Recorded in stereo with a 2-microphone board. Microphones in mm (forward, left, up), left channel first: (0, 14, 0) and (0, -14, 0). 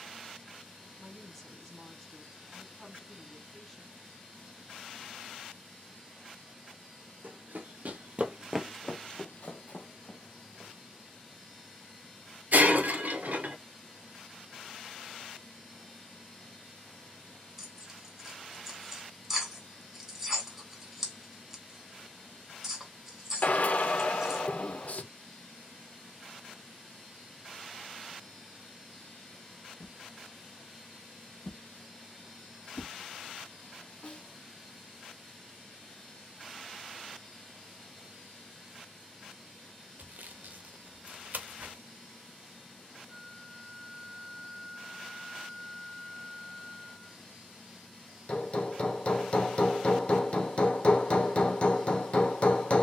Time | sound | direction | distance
1.0 | a woman speaking | 5° left (ahead or behind) | 1.7 m
7.2 | running footsteps | 70° right (ahead or behind) | 1.2 m
12.5 | breaking glass | 70° right (ahead or behind) | 1.0 m
17.6 | tearing paper | 10° right (ahead or behind) | 1.8 m
23.4 | a drill | 55° left (ahead or behind) | 0.6 m
29.8 | a whoosh | 40° left (ahead or behind) | 0.6 m
34.0 | a snare drum | 45° left (ahead or behind) | 1.0 m
40.0 | sawing | 75° right (ahead or behind) | 0.6 m
43.1 | a flute | centre (ahead or behind) | 0.6 m
48.3 | hammering | 40° left (ahead or behind) | 0.7 m